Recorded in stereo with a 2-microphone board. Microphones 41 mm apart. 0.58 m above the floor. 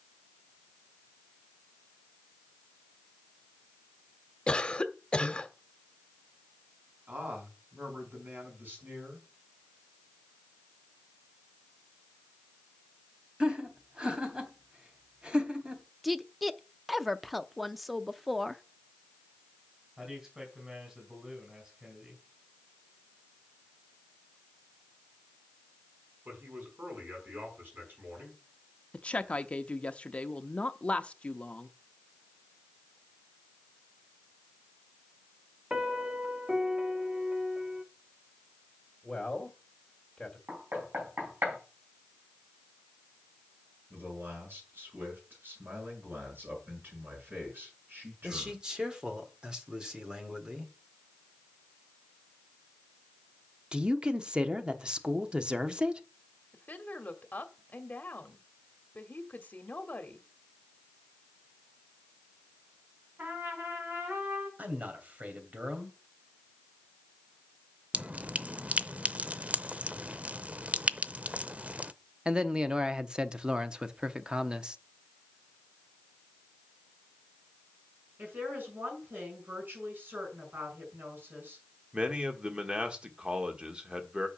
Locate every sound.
4.5 s a cough: 25° left (ahead or behind), 1.3 m
7.1 s a man speaking: 55° right (ahead or behind), 6.5 m
13.4 s laughter: 25° right (ahead or behind), 3 m
16.0 s a woman speaking: 5° right (ahead or behind), 0.6 m
20.0 s a man speaking: 15° right (ahead or behind), 3.5 m
26.2 s a man speaking: 55° right (ahead or behind), 6.5 m
28.9 s a woman speaking: 30° left (ahead or behind), 0.7 m
35.7 s a piano: 25° right (ahead or behind), 1.0 m
39.0 s a man speaking: 10° left (ahead or behind), 2.5 m
40.5 s knocking: 60° right (ahead or behind), 5 m
43.9 s a man speaking: 60° right (ahead or behind), 6.5 m
48.2 s a man speaking: 20° right (ahead or behind), 2 m
53.7 s a woman speaking: 25° right (ahead or behind), 1.1 m
56.5 s a woman speaking: 40° left (ahead or behind), 1.7 m
63.2 s a trumpet: 60° right (ahead or behind), 4 m
64.6 s a man speaking: 40° right (ahead or behind), 2.5 m
67.9 s dripping: 35° right (ahead or behind), 0.5 m
72.2 s a man speaking: 25° right (ahead or behind), 0.7 m
78.2 s a woman speaking: 55° right (ahead or behind), 7 m
81.9 s a man speaking: 30° right (ahead or behind), 1.5 m